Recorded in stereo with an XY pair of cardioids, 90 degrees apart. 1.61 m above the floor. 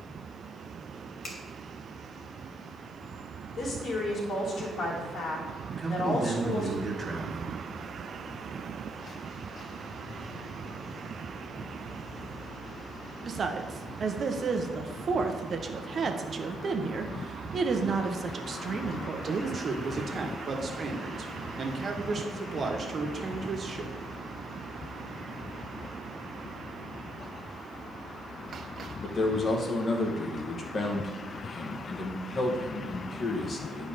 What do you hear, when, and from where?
1.2 s a finger snap: 55° left, 3 m
3.6 s a woman speaking: 65° left, 3.5 m
5.7 s a man speaking: 35° right, 2.5 m
13.2 s a woman speaking: 45° right, 1.3 m
19.3 s a man speaking: 40° right, 2 m
29.0 s a man speaking: 50° left, 2 m